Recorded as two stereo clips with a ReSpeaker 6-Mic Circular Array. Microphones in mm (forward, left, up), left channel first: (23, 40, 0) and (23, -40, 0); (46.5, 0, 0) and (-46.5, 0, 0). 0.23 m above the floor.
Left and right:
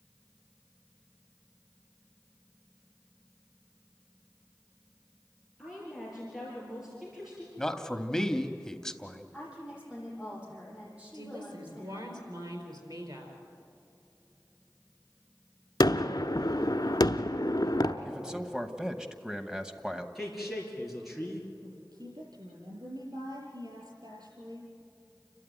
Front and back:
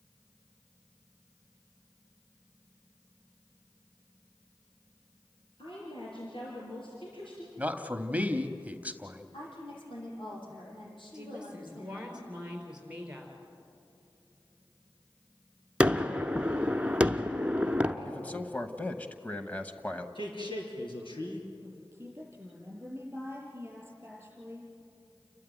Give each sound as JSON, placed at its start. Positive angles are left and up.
{"t": 5.6, "sound": "a woman speaking", "azimuth_deg": -5, "distance_m": 5.5}
{"t": 7.6, "sound": "a man speaking", "azimuth_deg": 155, "distance_m": 1.0}
{"t": 9.3, "sound": "a woman speaking", "azimuth_deg": -15, "distance_m": 7.0}
{"t": 11.1, "sound": "a woman speaking", "azimuth_deg": -105, "distance_m": 4.5}
{"t": 15.8, "sound": "a gunshot", "azimuth_deg": 105, "distance_m": 0.8}
{"t": 18.1, "sound": "a man speaking", "azimuth_deg": -30, "distance_m": 0.9}
{"t": 20.1, "sound": "a man speaking", "azimuth_deg": 0, "distance_m": 4.5}
{"t": 21.6, "sound": "a woman speaking", "azimuth_deg": -115, "distance_m": 6.5}